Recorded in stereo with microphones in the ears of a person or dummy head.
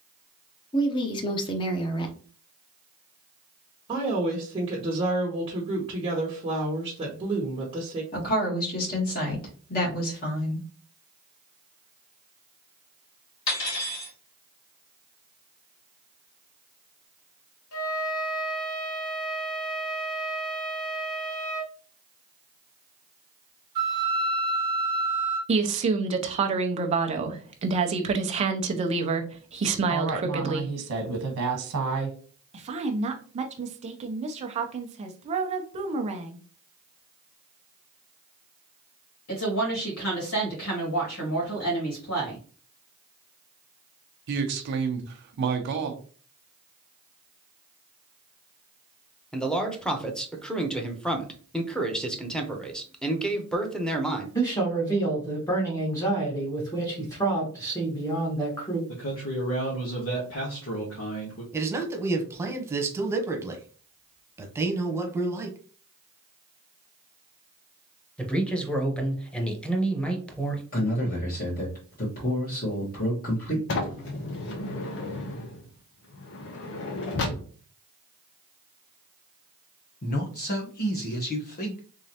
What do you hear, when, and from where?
0.7 s a woman speaking: 25° left (ahead or behind), 0.8 m
3.9 s a woman speaking: 25° right (ahead or behind), 1.0 m
8.1 s a woman speaking: 55° left (ahead or behind), 1.9 m
13.5 s cutlery clinking: 60° left (ahead or behind), 2 m
17.7 s a flute: 70° left (ahead or behind), 0.9 m
23.8 s a flute: 20° right (ahead or behind), 1.6 m
25.5 s a woman speaking: 35° right (ahead or behind), 0.6 m
29.9 s a woman speaking: 70° right (ahead or behind), 1.4 m
32.5 s a woman speaking: 30° right (ahead or behind), 0.7 m
39.3 s a woman speaking: 75° left (ahead or behind), 2 m
44.3 s a man speaking: 55° right (ahead or behind), 0.7 m
49.3 s a man speaking: centre (ahead or behind), 0.8 m
54.4 s a man speaking: 20° left (ahead or behind), 1.6 m
58.9 s a man speaking: 70° left (ahead or behind), 1.1 m
61.5 s a man speaking: 15° right (ahead or behind), 0.9 m
68.2 s a man speaking: 5° left (ahead or behind), 1.0 m
70.7 s a man speaking: 50° left (ahead or behind), 1.4 m
73.7 s a sliding door: 55° left (ahead or behind), 0.7 m
80.0 s a man speaking: 50° left (ahead or behind), 0.9 m